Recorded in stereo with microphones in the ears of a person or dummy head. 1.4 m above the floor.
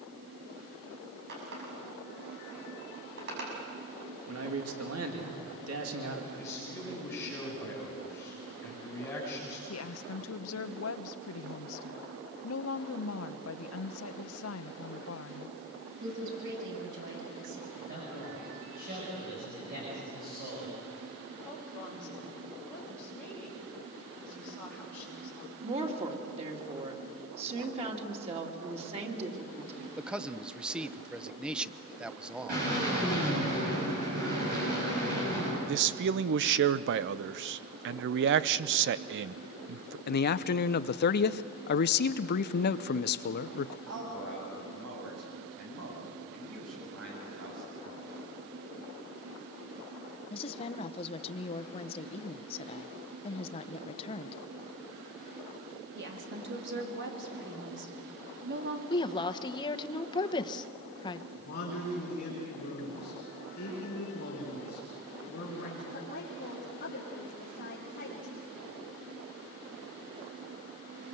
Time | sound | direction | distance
1.3 | a running tap | 55° right (ahead or behind) | 6.5 m
4.3 | a man speaking | 85° right | 2.5 m
6.3 | a man speaking | 15° left (ahead or behind) | 7.5 m
9.7 | a woman speaking | 80° left | 1.0 m
16.0 | a woman speaking | 70° right (ahead or behind) | 8.5 m
17.8 | a man speaking | 45° right (ahead or behind) | 6 m
21.4 | a woman speaking | 10° left (ahead or behind) | 6.5 m
25.6 | a woman speaking | 40° right (ahead or behind) | 3 m
30.0 | a man speaking | 5° right (ahead or behind) | 0.8 m
32.5 | a drill | 50° right (ahead or behind) | 8 m
35.7 | a man speaking | 60° right (ahead or behind) | 0.6 m
40.1 | a man speaking | 55° left (ahead or behind) | 0.7 m
43.9 | a man speaking | 80° right | 8 m
50.3 | a woman speaking | 35° left (ahead or behind) | 0.8 m
56.0 | a woman speaking | 60° right (ahead or behind) | 2.5 m
58.9 | a woman speaking | 25° left (ahead or behind) | 1.0 m
61.3 | a man speaking | 50° left (ahead or behind) | 4.5 m
65.9 | a woman speaking | 50° left (ahead or behind) | 3.5 m